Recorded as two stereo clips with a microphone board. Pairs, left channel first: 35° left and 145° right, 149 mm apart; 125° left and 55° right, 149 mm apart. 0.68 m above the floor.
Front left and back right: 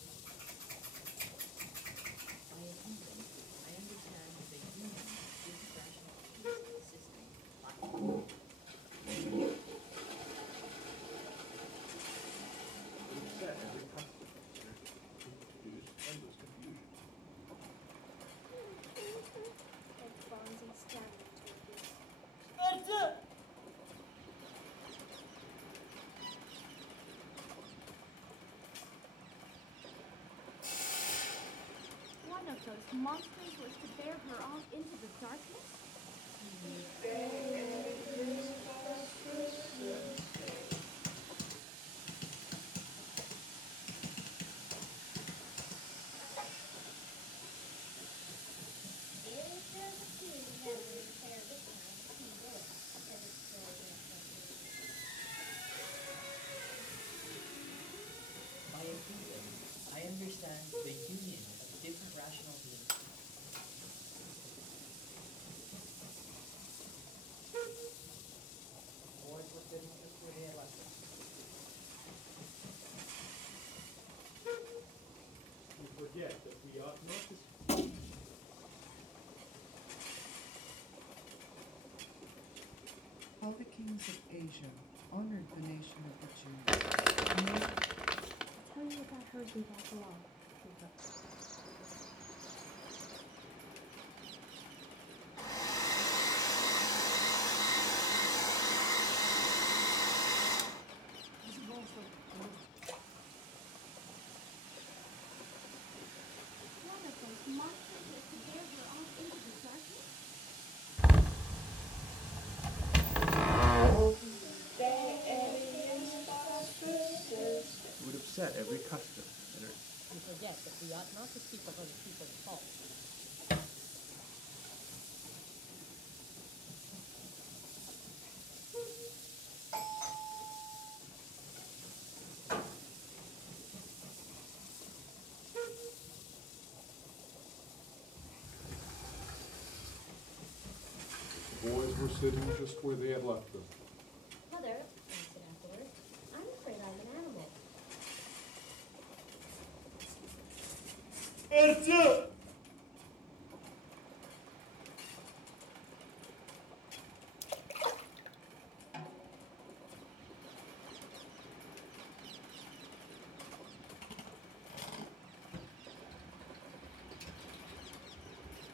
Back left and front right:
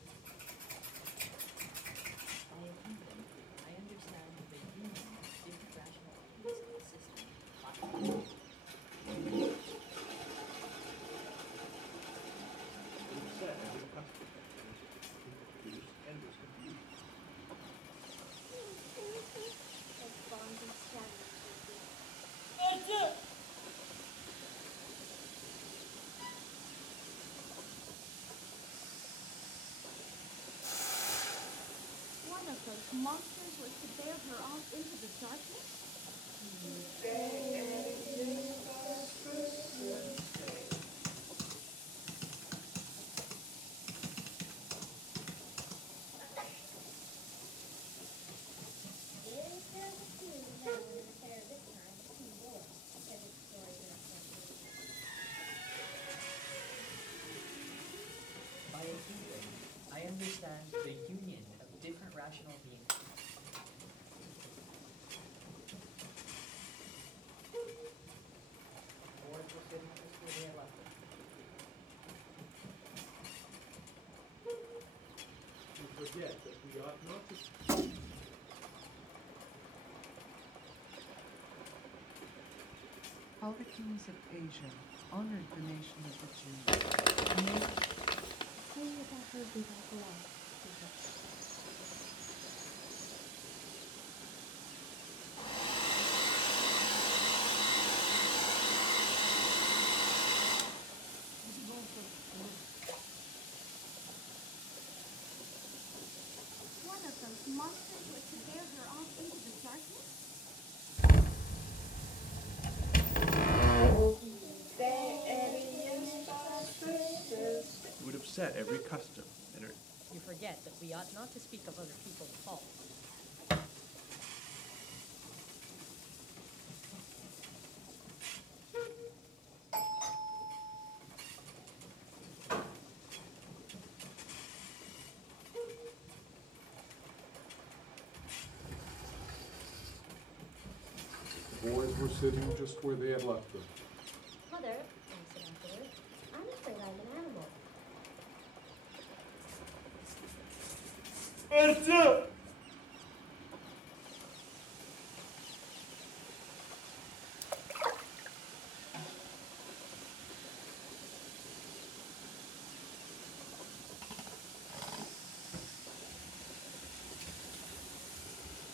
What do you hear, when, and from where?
0.2 s scissors: 35° right, 4 m
2.5 s a man speaking: 115° right, 1.8 m
7.8 s a toilet flushing: 100° right, 1.4 m
13.0 s a man speaking: 25° right, 1.5 m
18.5 s a woman speaking: 10° right, 1.9 m
22.6 s a scream: 90° left, 0.7 m
26.2 s a violin: 145° right, 0.6 m
30.6 s a hiss: 55° left, 0.5 m
32.2 s a woman speaking: 25° right, 0.8 m
36.4 s singing: 25° right, 4.5 m
40.2 s typing on a keyboard: 15° left, 1.8 m
46.2 s a sneeze: 20° right, 4 m
49.2 s a woman speaking: 5° left, 5 m
54.6 s a squeak: 25° right, 2.5 m
58.7 s a man speaking: 5° left, 2.0 m
62.9 s breaking glass: 140° right, 0.8 m
69.1 s a man speaking: 10° right, 2 m
75.8 s a woman speaking: 10° left, 2.5 m
77.6 s a gunshot: 10° left, 0.7 m
83.4 s a woman speaking: 40° left, 0.9 m
86.7 s crumpling: 135° left, 0.7 m
88.6 s a woman speaking: 75° right, 1.2 m
91.0 s a bird: 50° right, 0.9 m
95.4 s a hair dryer: 90° left, 1.0 m
101.4 s a man speaking: 80° right, 1.1 m
102.8 s a splash: 60° right, 1.6 m
106.8 s a woman speaking: 135° right, 1.4 m
111.0 s a door slam: 130° left, 0.9 m
114.2 s singing: 15° right, 2.0 m
118.0 s a man speaking: 150° right, 0.6 m
120.1 s a woman speaking: 140° right, 0.6 m
123.5 s a thud: 25° left, 0.9 m
129.7 s a doorbell: 35° right, 4 m
132.5 s a door slam: 35° right, 4 m
138.2 s a sliding door: 30° right, 3.5 m
141.5 s a man speaking: 10° right, 1.3 m
144.5 s a woman speaking: 10° right, 2.5 m
149.4 s footsteps: 25° right, 4 m; by 152.5 s straight ahead, 6.5 m
151.5 s a scream: 20° left, 1.3 m
157.4 s a splash: 15° left, 0.5 m
158.9 s a snare drum: 65° right, 2.5 m
164.0 s chewing: 10° left, 1.6 m
165.5 s typing on a keyboard: 25° right, 5.5 m